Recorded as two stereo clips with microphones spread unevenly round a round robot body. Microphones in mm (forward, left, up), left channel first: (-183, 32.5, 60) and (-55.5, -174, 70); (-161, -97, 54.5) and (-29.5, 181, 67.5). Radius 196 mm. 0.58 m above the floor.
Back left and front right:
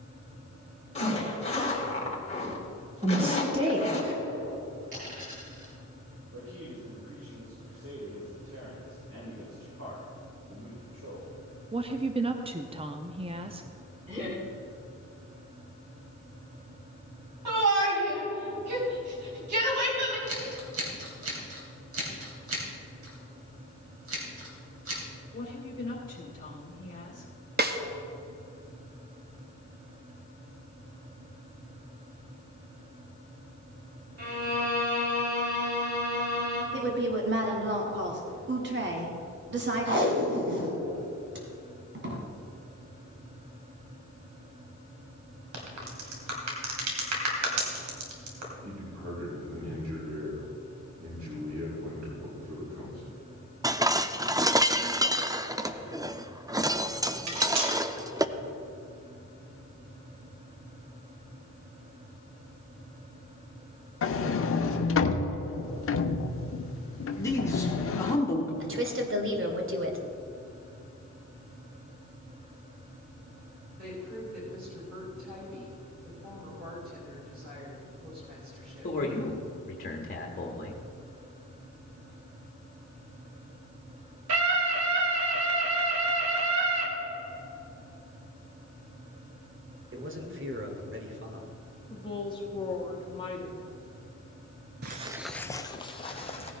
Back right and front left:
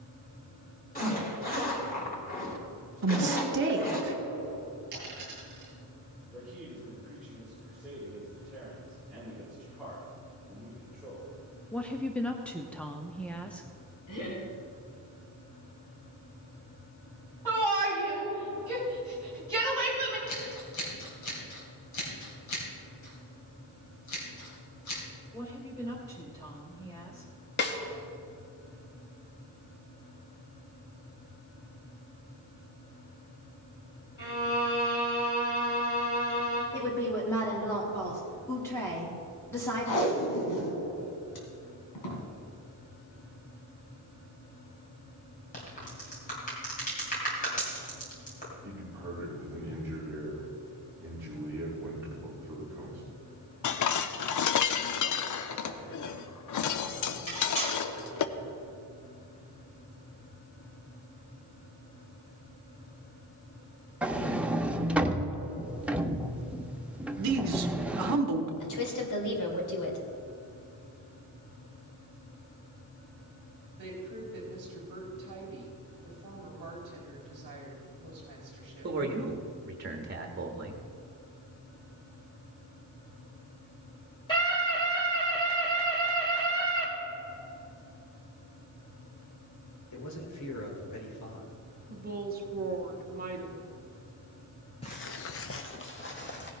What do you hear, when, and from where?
0.9 s a zipper: 175° right, 3.5 m
3.0 s a woman speaking: 10° left, 1.2 m
4.9 s a dropped coin: 10° left, 5 m
6.3 s a man speaking: 25° right, 2.5 m
11.7 s a woman speaking: 45° right, 0.6 m
14.1 s laughter: 120° right, 2.5 m
17.4 s a shout: 35° right, 4.5 m
20.3 s scissors: 85° right, 3.5 m
25.3 s a woman speaking: 175° left, 3 m
27.6 s a snare drum: 85° right, 1.0 m
34.2 s a violin: 65° right, 5 m
36.7 s a woman speaking: 40° right, 1.4 m
39.9 s tape being pulled: 100° right, 2.5 m
45.5 s a crack: 45° right, 2 m
48.6 s a man speaking: 20° right, 4.5 m
53.6 s dishes clattering: 135° right, 0.7 m
57.3 s cutlery clinking: 45° right, 1.8 m
64.0 s a sliding door: 150° left, 0.9 m
67.2 s a man speaking: 45° left, 1.2 m
68.6 s a woman speaking: 90° right, 2 m
73.8 s a woman speaking: 5° left, 4 m
78.8 s a man speaking: 100° left, 1.3 m
84.3 s a scream: 40° right, 2 m
89.9 s a man speaking: 90° right, 2 m
91.9 s a woman speaking: 85° left, 1.1 m
94.8 s footsteps: 45° right, 0.6 m; by 96.5 s 170° right, 2.5 m